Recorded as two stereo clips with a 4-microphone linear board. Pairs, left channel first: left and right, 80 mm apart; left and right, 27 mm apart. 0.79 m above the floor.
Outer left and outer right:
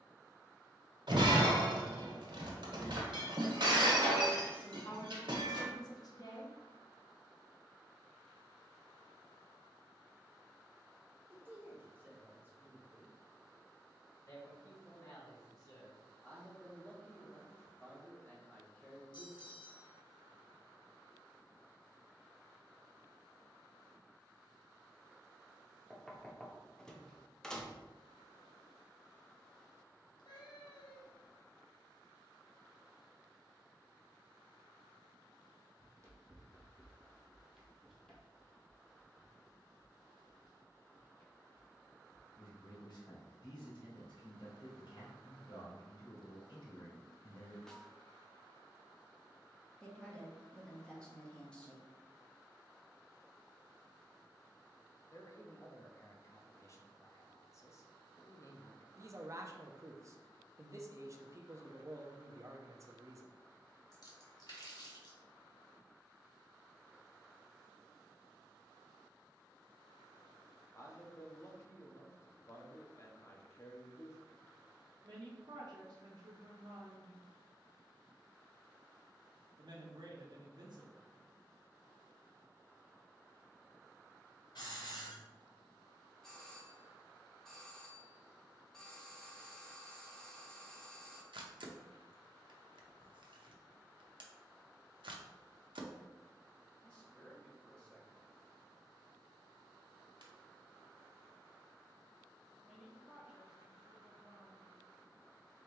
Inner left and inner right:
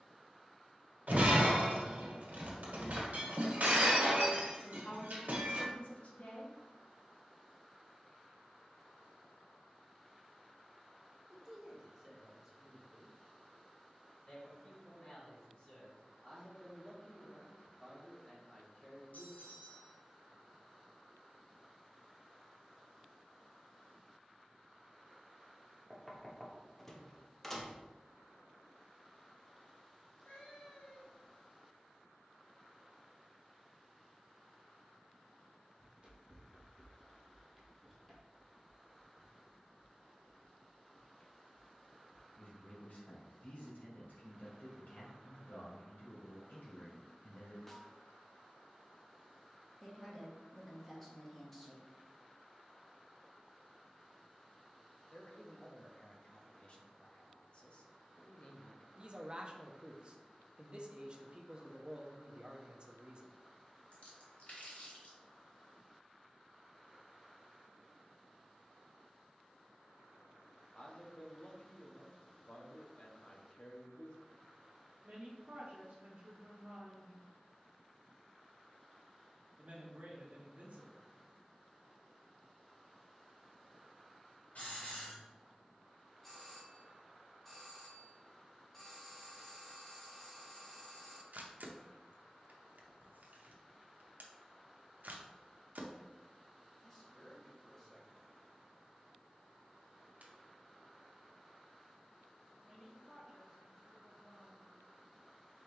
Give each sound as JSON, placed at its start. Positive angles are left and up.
{"t": 1.1, "sound": "breaking glass", "side_deg": -70, "distance_m": 1.2}
{"t": 4.6, "sound": "a woman speaking", "side_deg": 55, "distance_m": 1.0}
{"t": 11.3, "sound": "a man speaking", "side_deg": -20, "distance_m": 1.1}
{"t": 14.3, "sound": "a man speaking", "side_deg": 40, "distance_m": 2.0}
{"t": 16.2, "sound": "a man speaking", "side_deg": 15, "distance_m": 1.1}
{"t": 19.1, "sound": "a bell", "side_deg": 75, "distance_m": 1.1}
{"t": 25.9, "sound": "knocking", "side_deg": 10, "distance_m": 0.6}
{"t": 30.2, "sound": "a cat meowing", "side_deg": 80, "distance_m": 1.6}
{"t": 35.8, "sound": "running footsteps", "side_deg": -45, "distance_m": 1.6}
{"t": 42.4, "sound": "a man speaking", "side_deg": 65, "distance_m": 1.9}
{"t": 47.7, "sound": "a snare drum", "side_deg": 10, "distance_m": 0.6}
{"t": 49.8, "sound": "a woman speaking", "side_deg": 10, "distance_m": 1.0}
{"t": 55.1, "sound": "a man speaking", "side_deg": 35, "distance_m": 0.6}
{"t": 59.0, "sound": "a man speaking", "side_deg": -40, "distance_m": 0.7}
{"t": 63.9, "sound": "a splash", "side_deg": 55, "distance_m": 1.3}
{"t": 70.7, "sound": "a man speaking", "side_deg": 35, "distance_m": 1.0}
{"t": 75.0, "sound": "a woman speaking", "side_deg": -60, "distance_m": 1.1}
{"t": 79.6, "sound": "a man speaking", "side_deg": -60, "distance_m": 1.2}
{"t": 84.5, "sound": "a hiss", "side_deg": 65, "distance_m": 2.0}
{"t": 86.2, "sound": "a doorbell", "side_deg": 5, "distance_m": 1.0}
{"t": 91.3, "sound": "a camera shutter", "side_deg": -80, "distance_m": 0.7}
{"t": 96.8, "sound": "a man speaking", "side_deg": 15, "distance_m": 1.4}
{"t": 100.2, "sound": "a ringtone", "side_deg": -70, "distance_m": 0.8}
{"t": 102.6, "sound": "a woman speaking", "side_deg": -5, "distance_m": 1.4}